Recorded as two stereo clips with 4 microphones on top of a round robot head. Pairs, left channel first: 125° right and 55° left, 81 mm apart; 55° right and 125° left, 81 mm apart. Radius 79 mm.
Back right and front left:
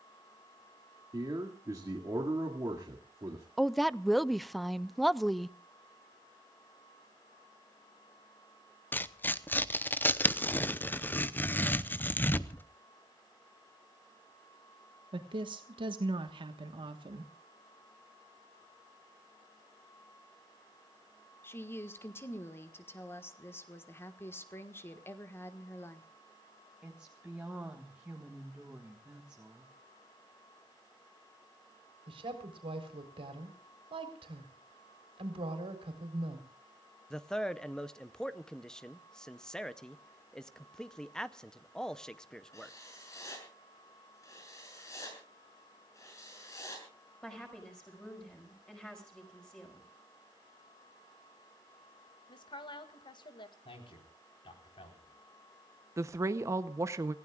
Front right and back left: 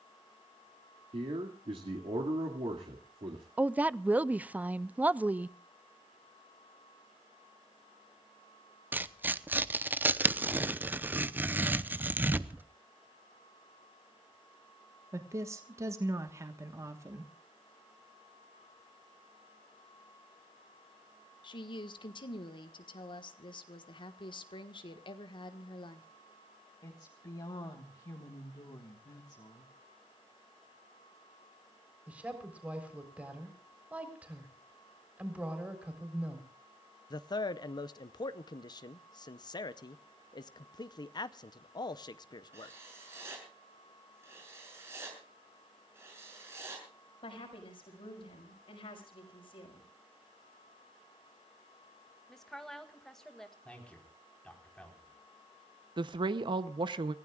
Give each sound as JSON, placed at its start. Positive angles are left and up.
{"t": 1.1, "sound": "a man speaking", "azimuth_deg": 110, "distance_m": 2.0}
{"t": 3.6, "sound": "a woman speaking", "azimuth_deg": 150, "distance_m": 0.6}
{"t": 8.9, "sound": "tearing paper", "azimuth_deg": 180, "distance_m": 0.8}
{"t": 15.1, "sound": "a woman speaking", "azimuth_deg": 70, "distance_m": 1.4}
{"t": 21.4, "sound": "a woman speaking", "azimuth_deg": -65, "distance_m": 1.6}
{"t": 26.8, "sound": "a woman speaking", "azimuth_deg": -20, "distance_m": 1.6}
{"t": 32.1, "sound": "a woman speaking", "azimuth_deg": 50, "distance_m": 4.0}
{"t": 37.1, "sound": "a man speaking", "azimuth_deg": -40, "distance_m": 0.7}
{"t": 42.5, "sound": "writing", "azimuth_deg": -175, "distance_m": 6.5}
{"t": 47.2, "sound": "a woman speaking", "azimuth_deg": -45, "distance_m": 5.5}
{"t": 52.3, "sound": "a woman speaking", "azimuth_deg": -140, "distance_m": 1.9}
{"t": 53.6, "sound": "a man speaking", "azimuth_deg": -135, "distance_m": 4.0}
{"t": 56.0, "sound": "a woman speaking", "azimuth_deg": 110, "distance_m": 0.8}